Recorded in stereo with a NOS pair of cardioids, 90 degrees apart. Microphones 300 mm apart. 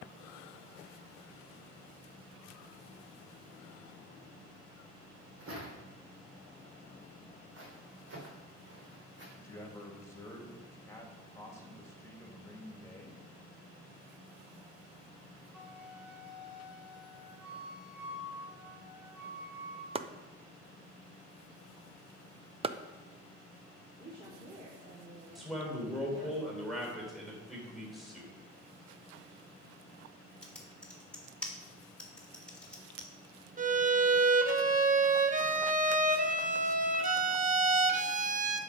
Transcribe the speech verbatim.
Do you ever observe a cat crossing the street on a rainy day? Swam the whirlpool and the rapids in a fig leaf suit.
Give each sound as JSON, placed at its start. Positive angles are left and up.
{"t": 5.4, "sound": "footsteps", "azimuth_deg": -55, "distance_m": 4.5}
{"t": 9.4, "sound": "a man speaking", "azimuth_deg": 10, "distance_m": 2.5}
{"t": 15.5, "sound": "a flute", "azimuth_deg": -5, "distance_m": 1.3}
{"t": 19.9, "sound": "chopping", "azimuth_deg": -20, "distance_m": 0.5}
{"t": 24.0, "sound": "a woman speaking", "azimuth_deg": -20, "distance_m": 3.0}
{"t": 25.4, "sound": "a man speaking", "azimuth_deg": 0, "distance_m": 3.5}
{"t": 30.4, "sound": "typing on a keyboard", "azimuth_deg": 5, "distance_m": 2.5}
{"t": 33.6, "sound": "a violin", "azimuth_deg": -30, "distance_m": 1.1}